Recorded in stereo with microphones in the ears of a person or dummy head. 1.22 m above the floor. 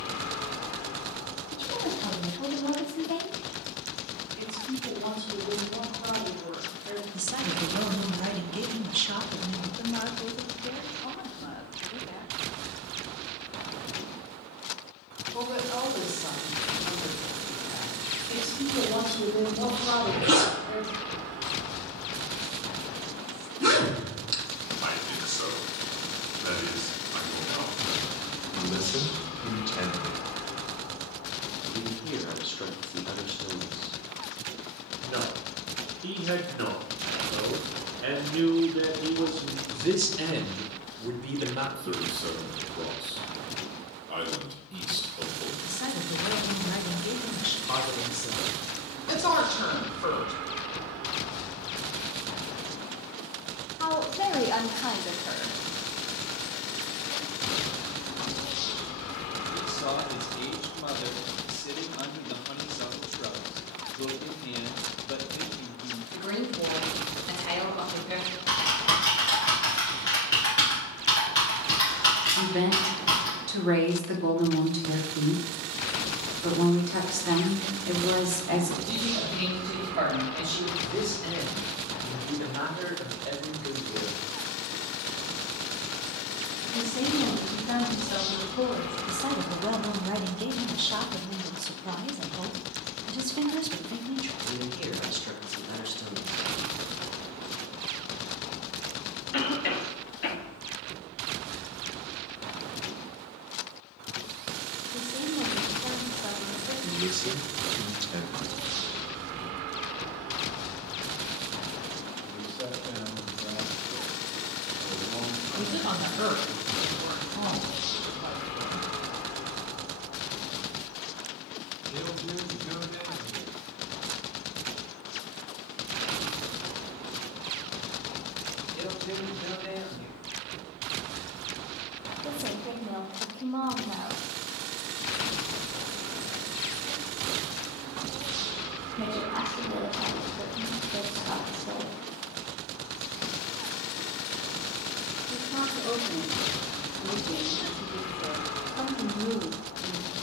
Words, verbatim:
Decided to go home right and give him a shot and then the mark over there. Oh, my God. Well, but all this stuff, it's people want to live more probably. I think so. That is, I don't know. Listen intently. You hear how it strikes the other stones. No, he had not. And knew that he was... This end would be the map thirty-seven across. Island east of Fulton. Decided to wait him right and give him a shot of himself. It's our turn first. How very unkind of her. He saw his aged mother sitting under the honeysuckle shrubs, book in hand, but thinking he... The green pool. We bent to raise the golden one to their feet, but when we touched them, it was as if she came to the garden, and she was this end would be the matter of every good will. The same moment he found himself in the forest. The sight of the well-known writing gave him a shock of mingled surprise and hope, and his fingers were faintly trembling here by strips of other stones. Listen intently. We sat down and grasped for a long time. We live on the earth. Oh. It'll do to go down here. It'll do to go down here. The sacred milk took him on now. Major acid will have a certain good spot soul. It's not to open it, looking as he did so. Something moved.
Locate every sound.
1.5 s a woman speaking: 45° left (ahead or behind), 1.1 m
4.4 s a woman speaking: 25° right (ahead or behind), 1.9 m
7.1 s a woman speaking: 45° right (ahead or behind), 0.6 m
9.8 s a woman speaking: 25° left (ahead or behind), 0.5 m
15.3 s a woman speaking: 5° right (ahead or behind), 1.6 m
18.3 s a woman speaking: 25° left (ahead or behind), 1.2 m
19.9 s a zipper: 20° right (ahead or behind), 0.8 m
24.8 s a man speaking: 65° right (ahead or behind), 1.1 m
28.5 s a man speaking: 10° left (ahead or behind), 1.1 m
31.7 s a man speaking: 25° left (ahead or behind), 0.9 m
35.0 s a man speaking: 65° right (ahead or behind), 0.5 m
39.7 s a man speaking: 35° right (ahead or behind), 0.8 m
41.8 s a man speaking: 30° right (ahead or behind), 1.3 m
45.6 s a woman speaking: 60° left (ahead or behind), 0.7 m
47.7 s a woman speaking: 35° left (ahead or behind), 1.0 m
53.8 s a woman speaking: 20° left (ahead or behind), 0.5 m
59.5 s a man speaking: 50° left (ahead or behind), 0.6 m
66.1 s a woman speaking: 30° right (ahead or behind), 1.4 m
68.5 s typing on a keyboard: 20° left (ahead or behind), 1.9 m
72.3 s a woman speaking: 60° right (ahead or behind), 1.1 m
78.8 s a man speaking: 40° right (ahead or behind), 1.5 m
80.8 s a man speaking: 45° right (ahead or behind), 1.7 m
86.6 s a woman speaking: 60° left (ahead or behind), 0.9 m
89.1 s a woman speaking: 20° right (ahead or behind), 0.6 m
94.4 s a man speaking: 35° right (ahead or behind), 1.0 m
99.3 s a cough: 50° left (ahead or behind), 1.1 m
104.8 s a woman speaking: 25° right (ahead or behind), 0.8 m
106.8 s a man speaking: 25° right (ahead or behind), 0.5 m
112.2 s a man speaking: 20° right (ahead or behind), 2 m
115.5 s a woman speaking: 35° right (ahead or behind), 0.7 m
121.9 s a man speaking: 5° left (ahead or behind), 1.0 m
128.7 s a man speaking: 25° right (ahead or behind), 2.5 m
132.2 s a woman speaking: 15° right (ahead or behind), 1.0 m
139.0 s a woman speaking: 30° right (ahead or behind), 1.3 m
145.3 s a woman speaking: 5° left (ahead or behind), 2.5 m